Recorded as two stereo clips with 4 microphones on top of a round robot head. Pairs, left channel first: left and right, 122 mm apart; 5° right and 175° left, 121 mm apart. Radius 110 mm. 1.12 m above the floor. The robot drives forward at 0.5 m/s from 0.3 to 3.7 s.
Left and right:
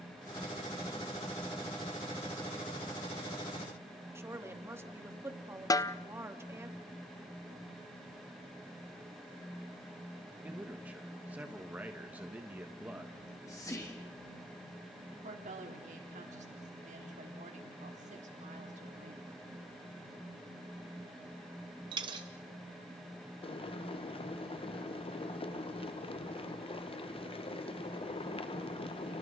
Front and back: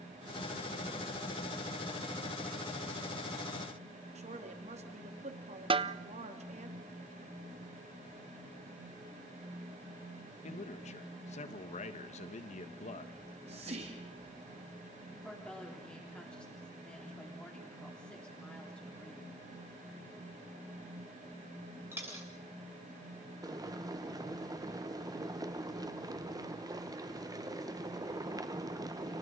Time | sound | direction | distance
4.2 | a woman speaking | 160° right | 2 m
5.7 | a snare drum | 145° left | 0.7 m
10.4 | a man speaking | 15° right | 1.5 m
13.2 | whispering | 150° left | 1.8 m
15.1 | a woman speaking | 85° right | 3.5 m
21.9 | a dropped coin | 110° right | 1.0 m
23.4 | boiling | 120° left | 1.2 m